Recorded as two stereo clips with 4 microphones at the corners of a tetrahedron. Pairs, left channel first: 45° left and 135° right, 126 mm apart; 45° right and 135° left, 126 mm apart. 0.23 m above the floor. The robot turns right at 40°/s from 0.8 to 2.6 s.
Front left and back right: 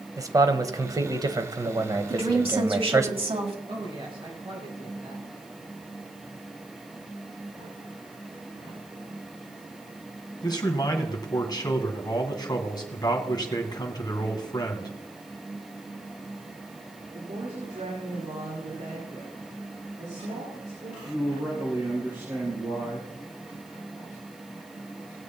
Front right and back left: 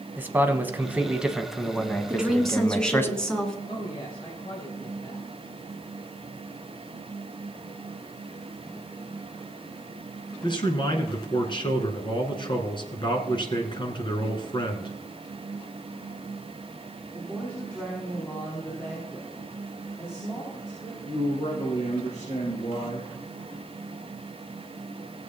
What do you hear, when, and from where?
0.2 s a man speaking: 165° right, 1.0 m; by 3.1 s 95° right, 1.0 m
2.1 s a woman speaking: 145° right, 2.5 m; by 3.5 s 125° right, 2.5 m
3.7 s a man speaking: 90° right, 4.5 m
10.4 s a man speaking: 5° right, 2 m
17.1 s a woman speaking: 115° right, 5 m
21.1 s a man speaking: 85° right, 6 m